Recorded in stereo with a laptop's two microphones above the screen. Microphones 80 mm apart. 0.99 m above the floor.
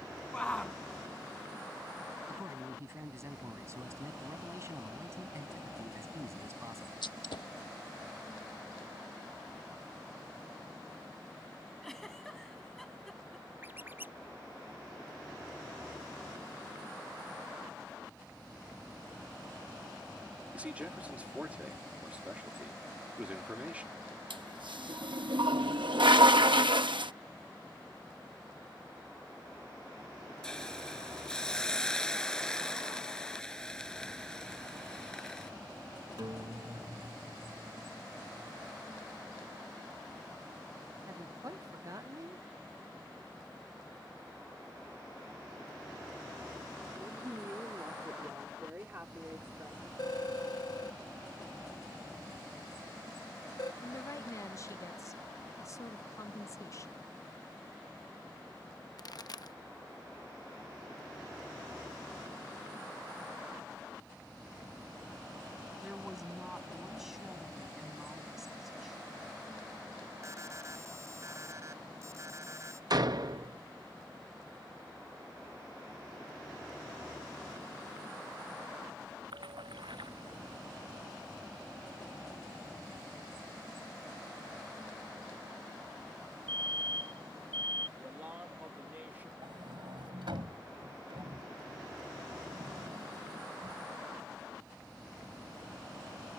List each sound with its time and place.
0.3 s a shout: 15° left (ahead or behind)
2.3 s a man speaking: 35° right (ahead or behind)
7.0 s a gunshot: 70° left (ahead or behind)
11.8 s a giggle: 5° left (ahead or behind)
13.6 s a squeak: 25° right (ahead or behind)
20.5 s a man speaking: 15° right (ahead or behind)
24.3 s a toilet flushing: 90° right
30.4 s a hiss: 10° left (ahead or behind)
36.2 s a guitar: 60° right (ahead or behind)
41.1 s a woman speaking: 45° right (ahead or behind)
47.0 s a woman speaking: 30° right (ahead or behind)
50.0 s a phone ringing: 65° left (ahead or behind)
53.8 s a woman speaking: 40° left (ahead or behind)
59.0 s a pop: 55° left (ahead or behind)
65.8 s a woman speaking: 5° right (ahead or behind)
70.2 s an alarm: 35° right (ahead or behind)
72.9 s a door slam: 55° right (ahead or behind)
79.3 s a splash: 80° right
86.5 s a fire alarm: 75° right (ahead or behind)
88.0 s a man speaking: 25° right (ahead or behind)
89.4 s a sliding door: 90° right